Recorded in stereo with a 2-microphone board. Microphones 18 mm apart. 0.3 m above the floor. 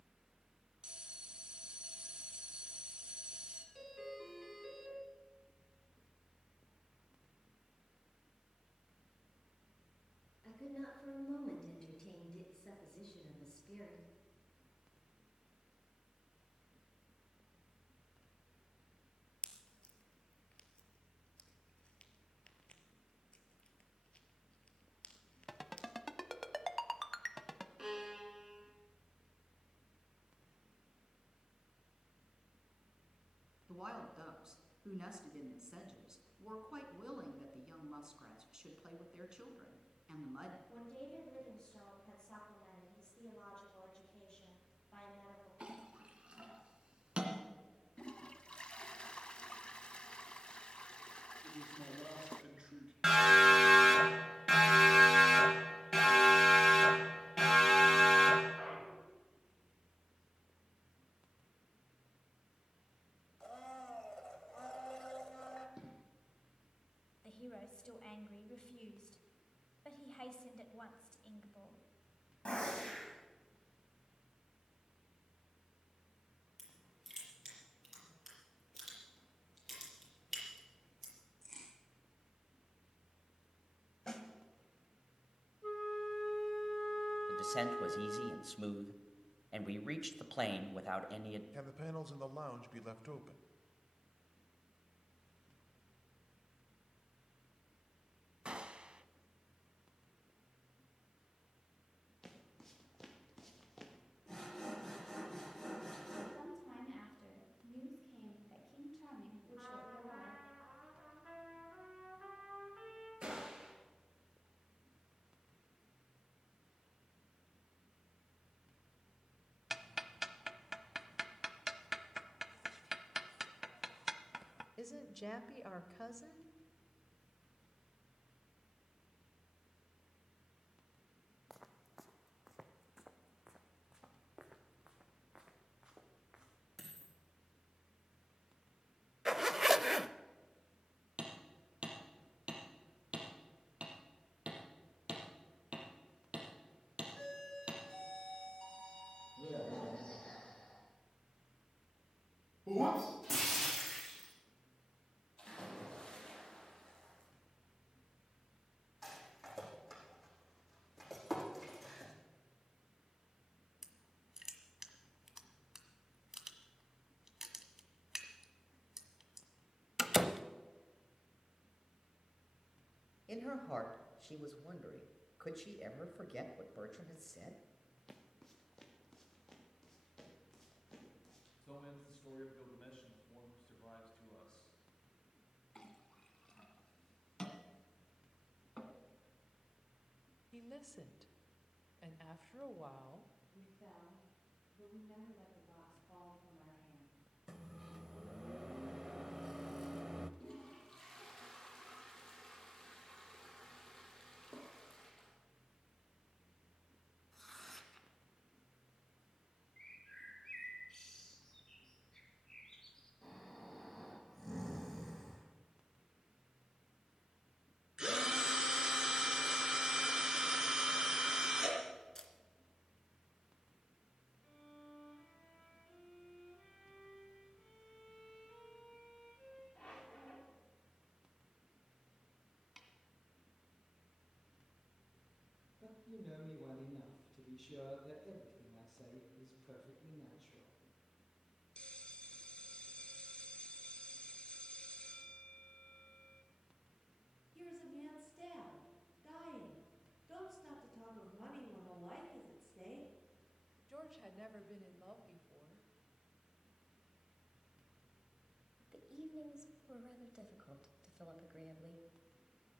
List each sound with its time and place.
0.8 s a bell: 70° right (ahead or behind), 1.5 m
3.8 s a doorbell: centre (ahead or behind), 4 m
10.4 s a woman speaking: 40° left (ahead or behind), 5.5 m
19.4 s a pop: 90° left, 1.2 m
25.5 s a ringtone: 5° left (ahead or behind), 0.7 m
27.8 s a violin: 25° right (ahead or behind), 1.6 m
33.7 s a woman speaking: 35° right (ahead or behind), 2.5 m
40.7 s a woman speaking: 40° left (ahead or behind), 7.5 m
45.6 s a clink: 75° right (ahead or behind), 2.5 m
48.0 s a toilet flushing: 65° left (ahead or behind), 0.6 m
51.4 s a man speaking: 55° right (ahead or behind), 4 m
53.0 s a siren: 20° right (ahead or behind), 5 m; by 58.5 s 25° left (ahead or behind), 11 m
58.6 s a clunk: 15° left (ahead or behind), 6 m
63.4 s a blender: 35° left (ahead or behind), 1.6 m
65.8 s an explosion: 35° right (ahead or behind), 2.5 m
67.2 s a woman speaking: 40° left (ahead or behind), 1.7 m
72.5 s a gunshot: 70° left (ahead or behind), 7 m
76.6 s crushing: 5° left (ahead or behind), 5.5 m
81.4 s a crack: 15° left (ahead or behind), 6.5 m
84.1 s a snare drum: 30° left (ahead or behind), 2.0 m
85.6 s a flute: 20° left (ahead or behind), 1.7 m
87.3 s a man speaking: 5° right (ahead or behind), 1.1 m
91.5 s a man speaking: 20° right (ahead or behind), 0.9 m
98.5 s a gunshot: 75° right (ahead or behind), 0.6 m
102.2 s footsteps: 25° left (ahead or behind), 3 m; by 104.2 s 10° left (ahead or behind), 2 m
104.3 s sawing: 30° left (ahead or behind), 8.5 m
106.3 s a woman speaking: 10° left (ahead or behind), 6.5 m
109.6 s a trumpet: 35° right (ahead or behind), 3 m
113.2 s a gunshot: 60° right (ahead or behind), 4.5 m
119.7 s ticking: 15° right (ahead or behind), 0.6 m
124.8 s a woman speaking: 10° left (ahead or behind), 1.0 m
131.5 s footsteps: 10° left (ahead or behind), 0.9 m; by 136.7 s 45° right (ahead or behind), 3 m
136.8 s a dropped coin: 5° left (ahead or behind), 5 m
139.2 s a zipper: 20° right (ahead or behind), 0.5 m
141.2 s hammering: 80° right, 3.5 m
147.2 s a doorbell: 65° left (ahead or behind), 6 m
152.7 s breaking glass: 10° left (ahead or behind), 6 m
155.4 s a splash: 60° left (ahead or behind), 5 m
159.0 s a rattle: 5° left (ahead or behind), 5 m
163.8 s crushing: 20° right (ahead or behind), 1.4 m
170.0 s a door slam: 15° right (ahead or behind), 0.8 m
173.3 s a man speaking: 5° left (ahead or behind), 1.2 m
178.1 s footsteps: 20° left (ahead or behind), 1.5 m; by 181.5 s 30° left (ahead or behind), 6 m
181.6 s a man speaking: 45° left (ahead or behind), 2 m
185.8 s a clink: 40° left (ahead or behind), 1.6 m
190.5 s a woman speaking: 5° right (ahead or behind), 0.9 m
193.5 s a woman speaking: 50° left (ahead or behind), 6 m
197.5 s a microwave: 30° right (ahead or behind), 0.7 m
200.4 s a toilet flushing: 35° left (ahead or behind), 4.5 m
207.3 s tearing paper: 15° left (ahead or behind), 1.5 m
209.8 s a bird: 35° left (ahead or behind), 3 m
213.2 s snoring: 15° left (ahead or behind), 8 m
218.0 s a drill: 45° right (ahead or behind), 4 m
222.2 s a camera shutter: 30° left (ahead or behind), 1.7 m
224.4 s a violin: 20° left (ahead or behind), 7 m
229.8 s a squeak: 80° left, 6 m
232.8 s a snare drum: 5° right (ahead or behind), 2 m
235.8 s a man speaking: 10° left (ahead or behind), 6 m
241.8 s a bell: 85° left, 1.1 m
247.6 s a woman speaking: centre (ahead or behind), 6 m
253.9 s a woman speaking: 10° right (ahead or behind), 1.4 m
258.8 s a woman speaking: 40° right (ahead or behind), 1.7 m